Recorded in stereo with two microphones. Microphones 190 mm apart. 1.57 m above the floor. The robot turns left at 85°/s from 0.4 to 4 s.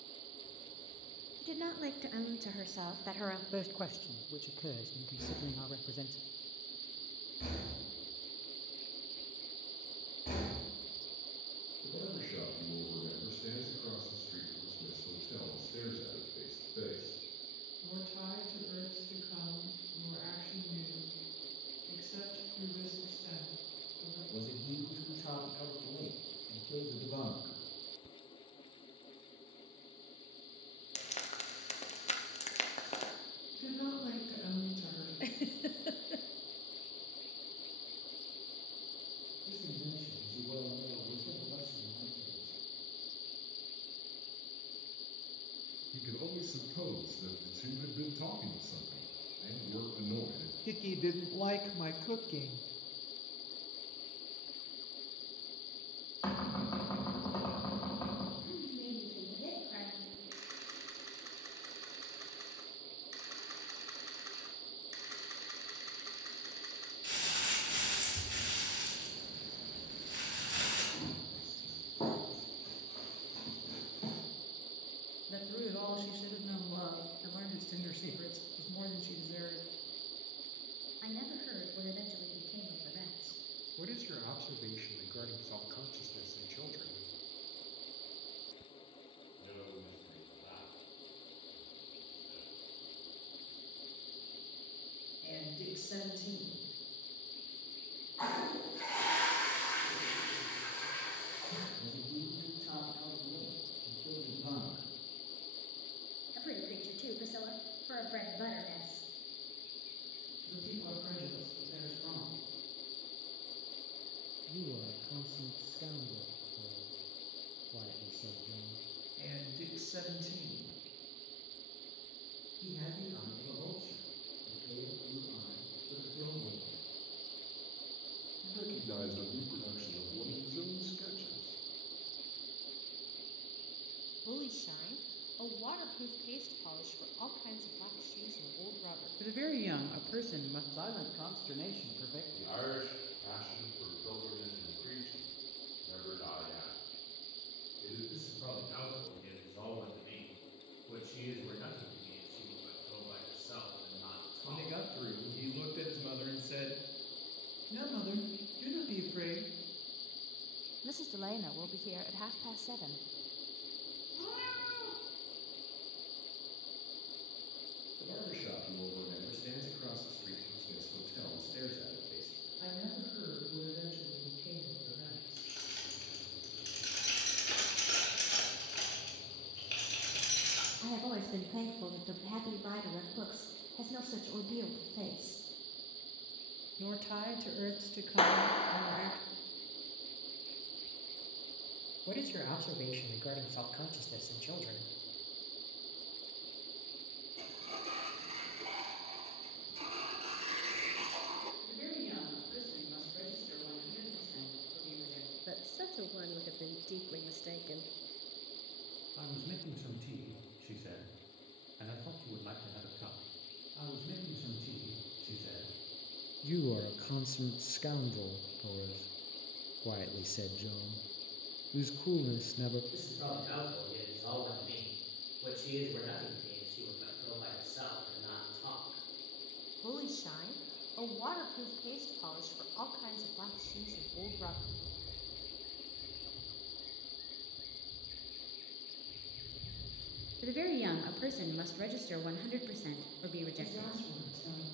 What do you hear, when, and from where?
1.4 s a woman speaking: 25° right, 0.6 m; by 3.4 s 165° left, 0.6 m
3.5 s a man speaking: 165° right, 0.5 m; by 6.2 s 150° left, 0.5 m
5.2 s knocking: 50° left (ahead or behind), 4 m
11.8 s a man speaking: 75° left (ahead or behind), 2.5 m
17.8 s a woman speaking: 65° right (ahead or behind), 4.5 m
24.3 s a man speaking: 55° left (ahead or behind), 2 m
30.9 s frying: 35° left (ahead or behind), 0.8 m
33.5 s a woman speaking: 75° left (ahead or behind), 3.5 m
35.2 s a giggle: 50° left (ahead or behind), 0.6 m
39.5 s a man speaking: 65° right (ahead or behind), 2.5 m
45.9 s a man speaking: 80° right, 1.4 m
50.7 s a woman speaking: 40° left (ahead or behind), 0.7 m
56.2 s knocking: 20° left (ahead or behind), 2.5 m
58.4 s a woman speaking: 75° left (ahead or behind), 3 m
60.3 s a camera shutter: 15° right (ahead or behind), 1.5 m
67.0 s crumpling: 75° right (ahead or behind), 3 m
70.9 s running footsteps: 25° left (ahead or behind), 4.5 m; by 74.2 s 40° left (ahead or behind), 6 m
75.3 s a woman speaking: 85° left, 1.2 m
81.0 s a woman speaking: 80° right, 1.6 m
83.8 s a man speaking: 65° right (ahead or behind), 1.2 m
89.4 s a man speaking: 45° left (ahead or behind), 4 m
95.2 s a man speaking: 85° left, 3.5 m
98.2 s a toilet flushing: 10° left (ahead or behind), 4 m
101.8 s a man speaking: 65° right (ahead or behind), 4 m
106.3 s a woman speaking: 75° left (ahead or behind), 1.8 m
110.5 s a man speaking: 85° right, 3.5 m
114.5 s a man speaking: 45° right (ahead or behind), 0.7 m
119.2 s a man speaking: 60° right (ahead or behind), 2 m
122.6 s a man speaking: 55° right (ahead or behind), 3 m
128.4 s a man speaking: 5° left (ahead or behind), 2.5 m
134.2 s a woman speaking: 40° left (ahead or behind), 0.7 m
139.2 s a woman speaking: 60° right (ahead or behind), 0.9 m
140.7 s a man speaking: 5° right (ahead or behind), 0.9 m
142.3 s a man speaking: 40° left (ahead or behind), 6.5 m
148.1 s a man speaking: 20° left (ahead or behind), 5 m
154.4 s a man speaking: 45° right (ahead or behind), 1.9 m
160.8 s a woman speaking: 15° right (ahead or behind), 0.5 m
164.2 s a cat meowing: 40° left (ahead or behind), 1.9 m
168.0 s a man speaking: 65° left (ahead or behind), 3 m
172.6 s a woman speaking: 50° right (ahead or behind), 6.5 m
175.4 s keys jangling: 65° left (ahead or behind), 2.5 m
180.8 s a woman speaking: 25° right (ahead or behind), 1.0 m
186.8 s a woman speaking: 45° right (ahead or behind), 1.1 m
188.2 s a clap: 30° left (ahead or behind), 0.7 m
192.1 s a man speaking: 45° left (ahead or behind), 1.1 m
197.4 s a sliding door: 35° right (ahead or behind), 0.7 m
201.6 s a woman speaking: 80° right, 7 m
205.5 s a woman speaking: 60° right (ahead or behind), 0.6 m
209.2 s a man speaking: 50° right (ahead or behind), 1.4 m
213.8 s a man speaking: 55° left (ahead or behind), 2.5 m
216.4 s a man speaking: 50° left (ahead or behind), 0.5 m
222.9 s a man speaking: 80° right, 5.5 m
229.8 s a woman speaking: 20° left (ahead or behind), 1.1 m
233.5 s a bird: 65° left (ahead or behind), 2.5 m
240.4 s a woman speaking: 65° right (ahead or behind), 1.1 m
243.6 s a woman speaking: 50° left (ahead or behind), 5.5 m